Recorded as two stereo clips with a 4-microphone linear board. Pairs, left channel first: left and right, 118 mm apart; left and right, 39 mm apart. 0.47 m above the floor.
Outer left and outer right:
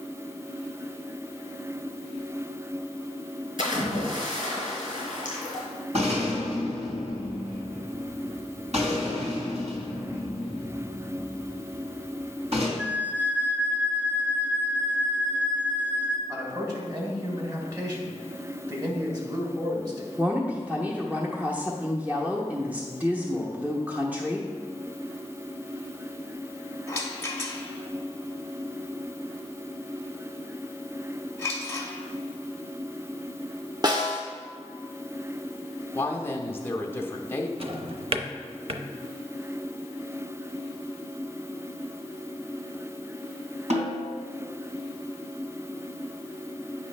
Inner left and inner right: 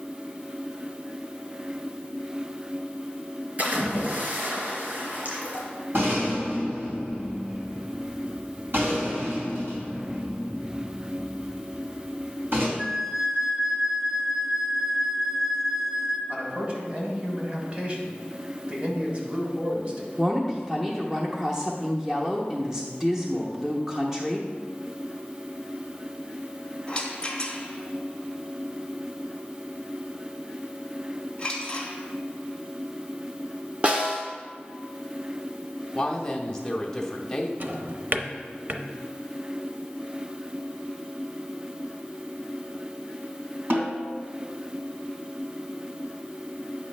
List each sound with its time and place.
3.6 s a splash: 45° right (ahead or behind), 3.5 m
5.9 s a rattle: 70° right (ahead or behind), 3 m
12.8 s a flute: 10° right (ahead or behind), 0.8 m
16.3 s a man speaking: 35° right (ahead or behind), 1.9 m
20.2 s a woman speaking: 15° right (ahead or behind), 0.9 m
26.9 s a rattle: 20° left (ahead or behind), 1.2 m
33.8 s a snare drum: 35° right (ahead or behind), 1.3 m
35.9 s a woman speaking: 20° left (ahead or behind), 0.9 m
37.6 s a drawer: 55° right (ahead or behind), 0.6 m
43.7 s a snare drum: 70° right (ahead or behind), 3 m